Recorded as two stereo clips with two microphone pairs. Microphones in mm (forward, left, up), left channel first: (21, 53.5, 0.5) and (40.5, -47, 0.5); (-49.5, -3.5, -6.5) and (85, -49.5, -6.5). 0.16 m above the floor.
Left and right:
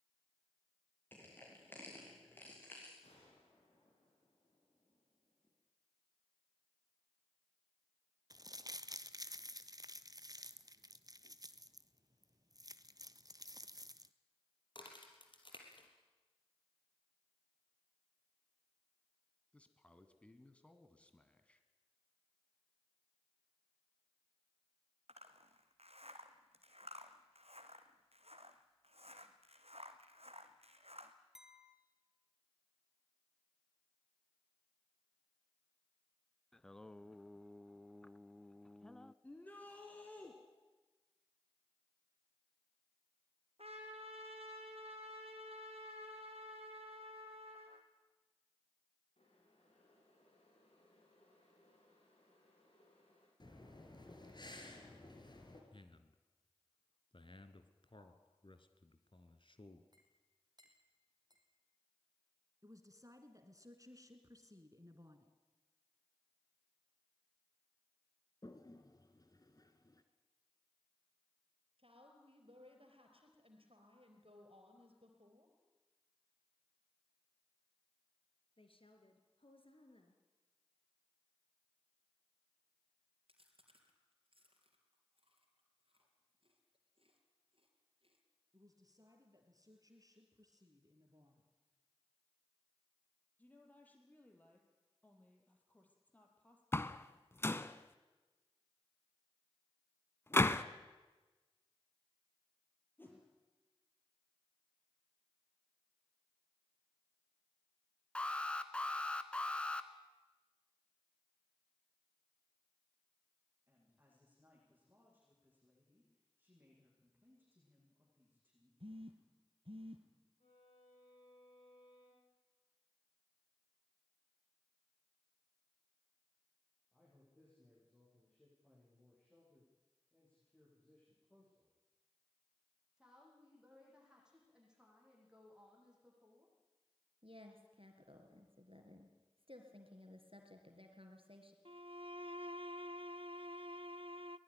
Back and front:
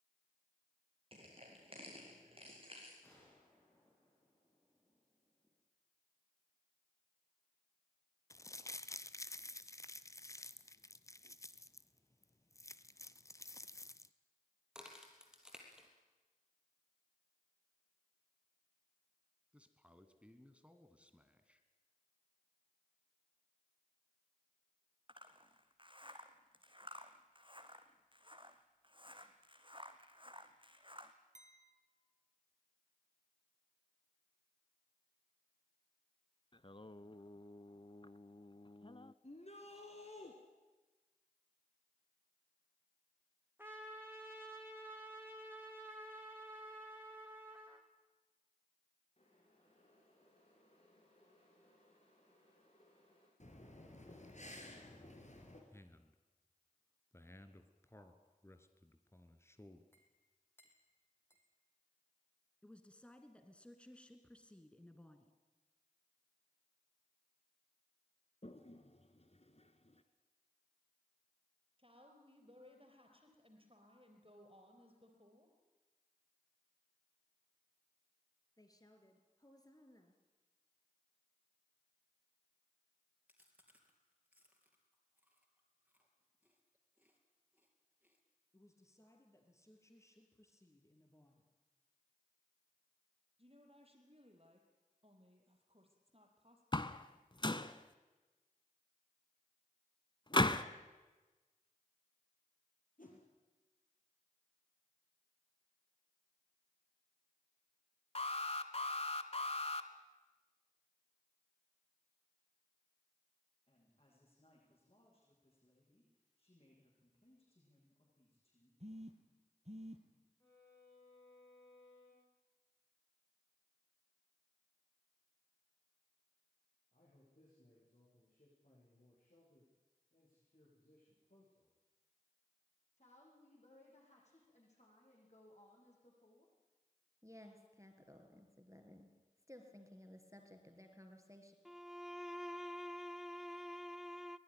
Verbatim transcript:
This pilot's beating us all to smash. Hello. Hello. No! Hand. The hand of Park rested upon his shoulder. It was decided that the searchers should proceed in a body. Shall we bury the hatchet and try and go on as before? They shouted, Hosanna! It was decided that the searchers should proceed in a body. Do you know what I should really like? Only, of course, it's not possible. As this knight was lodged with this lady, she made her complaint to him of these two. I hope this may result in the ship finding a more sheltered and secure position close to it. Shall we bury the hatchet and try and go on as before? Yes, capital, answered Levin, still thinking of the subject of their conversation.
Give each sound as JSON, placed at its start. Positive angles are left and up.
{"t": 1.1, "sound": "crushing", "azimuth_deg": 30, "distance_m": 7.0}
{"t": 3.0, "sound": "a gunshot", "azimuth_deg": 85, "distance_m": 8.5}
{"t": 8.3, "sound": "crumpling", "azimuth_deg": -130, "distance_m": 0.6}
{"t": 14.8, "sound": "a crack", "azimuth_deg": 65, "distance_m": 3.5}
{"t": 19.5, "sound": "a man speaking", "azimuth_deg": 45, "distance_m": 1.7}
{"t": 25.1, "sound": "a zipper", "azimuth_deg": -75, "distance_m": 1.8}
{"t": 31.4, "sound": "a clink", "azimuth_deg": 5, "distance_m": 1.9}
{"t": 36.5, "sound": "singing", "azimuth_deg": 180, "distance_m": 0.6}
{"t": 39.2, "sound": "a shout", "azimuth_deg": 170, "distance_m": 1.9}
{"t": 43.6, "sound": "a trumpet", "azimuth_deg": -95, "distance_m": 3.0}
{"t": 49.2, "sound": "boiling", "azimuth_deg": 115, "distance_m": 8.0}
{"t": 53.4, "sound": "breathing", "azimuth_deg": 135, "distance_m": 3.5}
{"t": 55.7, "sound": "a man speaking", "azimuth_deg": 90, "distance_m": 1.8}
{"t": 59.9, "sound": "a clink", "azimuth_deg": -125, "distance_m": 3.5}
{"t": 62.6, "sound": "a woman speaking", "azimuth_deg": -120, "distance_m": 1.7}
{"t": 68.4, "sound": "a toilet flushing", "azimuth_deg": 140, "distance_m": 1.5}
{"t": 71.8, "sound": "a woman speaking", "azimuth_deg": -65, "distance_m": 4.0}
{"t": 78.6, "sound": "a woman speaking", "azimuth_deg": 100, "distance_m": 3.0}
{"t": 83.3, "sound": "chewing", "azimuth_deg": -100, "distance_m": 3.5}
{"t": 88.5, "sound": "a woman speaking", "azimuth_deg": -130, "distance_m": 3.5}
{"t": 93.4, "sound": "a woman speaking", "azimuth_deg": 25, "distance_m": 4.0}
{"t": 96.7, "sound": "a door slam", "azimuth_deg": 145, "distance_m": 0.8}
{"t": 103.0, "sound": "a whoosh", "azimuth_deg": 170, "distance_m": 5.0}
{"t": 108.2, "sound": "an alarm", "azimuth_deg": 175, "distance_m": 1.2}
{"t": 113.7, "sound": "a woman speaking", "azimuth_deg": -150, "distance_m": 9.0}
{"t": 118.8, "sound": "a phone buzzing", "azimuth_deg": -55, "distance_m": 2.5}
{"t": 120.4, "sound": "a violin", "azimuth_deg": 90, "distance_m": 8.5}
{"t": 126.9, "sound": "a man speaking", "azimuth_deg": 175, "distance_m": 9.0}
{"t": 133.0, "sound": "a woman speaking", "azimuth_deg": -160, "distance_m": 8.5}
{"t": 137.2, "sound": "a woman speaking", "azimuth_deg": -85, "distance_m": 3.5}
{"t": 141.7, "sound": "a violin", "azimuth_deg": -105, "distance_m": 0.5}